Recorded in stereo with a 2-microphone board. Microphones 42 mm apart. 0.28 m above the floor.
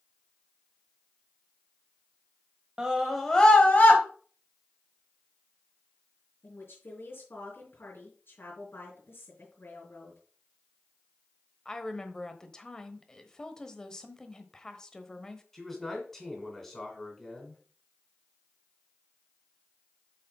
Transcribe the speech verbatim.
in which Phileas Fogg and party travel by the Pacific Railroad. I remember at the time, it felt as though something had passed over my... She was nineteen when I saw her again.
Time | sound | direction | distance
2.8 | a scream | 20° right (ahead or behind) | 1.2 m
6.4 | a woman speaking | 60° left (ahead or behind) | 3.5 m
11.7 | a woman speaking | 15° left (ahead or behind) | 1.0 m
15.5 | a man speaking | 5° left (ahead or behind) | 2 m